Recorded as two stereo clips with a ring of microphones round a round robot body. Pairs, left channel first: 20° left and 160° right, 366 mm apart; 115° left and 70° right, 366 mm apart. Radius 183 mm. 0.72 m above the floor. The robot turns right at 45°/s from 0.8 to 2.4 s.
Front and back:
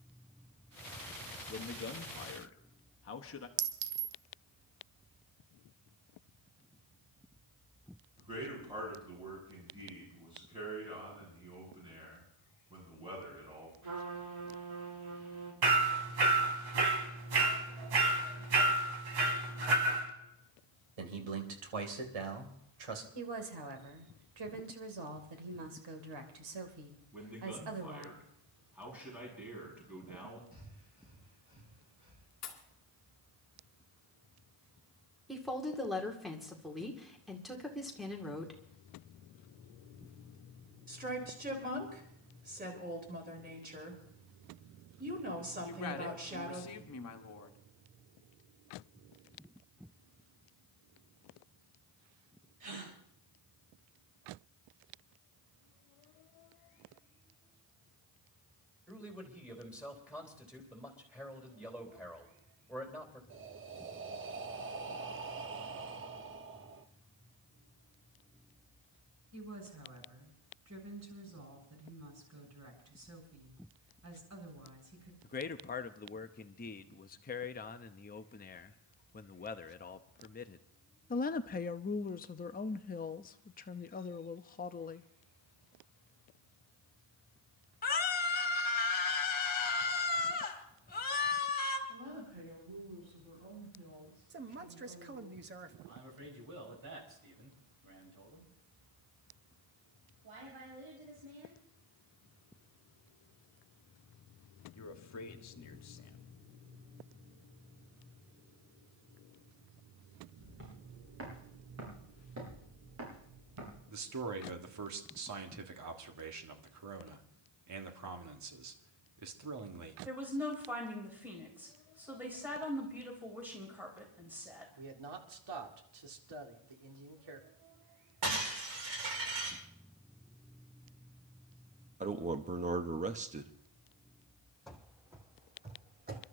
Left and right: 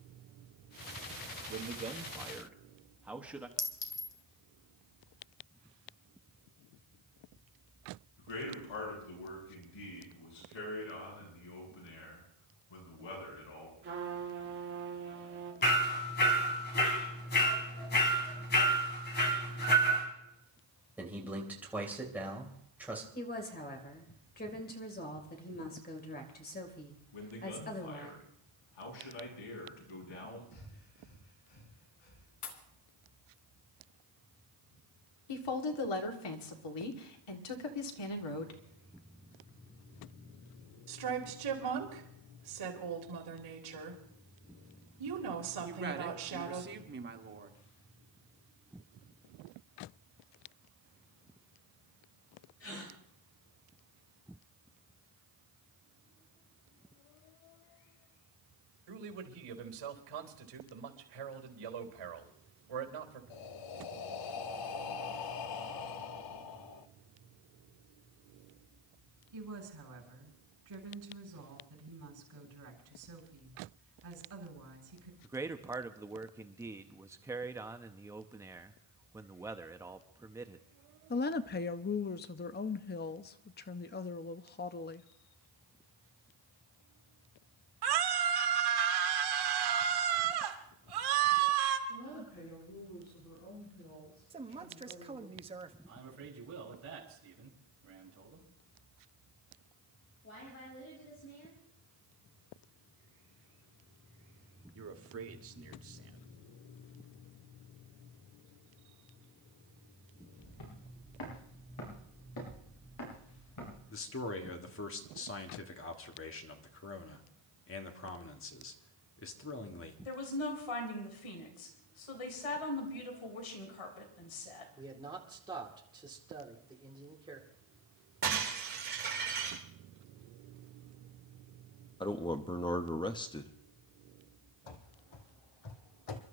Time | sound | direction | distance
1.5 | a man speaking | 25° right | 1.2 m
3.6 | a clink | 165° right | 1.0 m
8.2 | a man speaking | 125° left | 9 m
13.8 | a trumpet | 130° right | 6.5 m
15.6 | hammering | straight behind | 3 m
21.0 | a man speaking | 155° right | 3 m
23.1 | a woman speaking | straight behind | 3 m
27.1 | a man speaking | 115° left | 5.5 m
30.5 | breathing | 125° left | 7 m
32.4 | a pop | 70° left | 3 m
35.3 | a woman speaking | 115° left | 2 m
40.9 | a woman speaking | 90° right | 4 m
45.6 | a woman speaking | 10° right | 1.4 m
52.6 | a gasp | 165° left | 9.5 m
58.9 | a man speaking | 70° right | 3.5 m
63.3 | breathing | 145° left | 0.8 m
69.3 | a woman speaking | 110° right | 6.5 m
75.2 | a man speaking | 5° left | 0.6 m
81.1 | a woman speaking | 70° left | 0.6 m
87.8 | a scream | 45° right | 2.0 m
91.9 | a woman speaking | 165° left | 6.5 m
94.3 | a man speaking | 130° right | 1.1 m
95.9 | a man speaking | 120° right | 4.5 m
100.2 | a woman speaking | 170° left | 4 m
104.8 | a man speaking | 20° right | 1.4 m
110.4 | footsteps | 145° left | 6.5 m
113.9 | a man speaking | 165° left | 1.6 m
120.0 | a woman speaking | 120° left | 3.5 m
124.8 | a man speaking | 145° right | 2 m
128.2 | breaking glass | 130° right | 9 m
132.0 | a man speaking | 170° left | 0.7 m
134.7 | running footsteps | 110° left | 1.8 m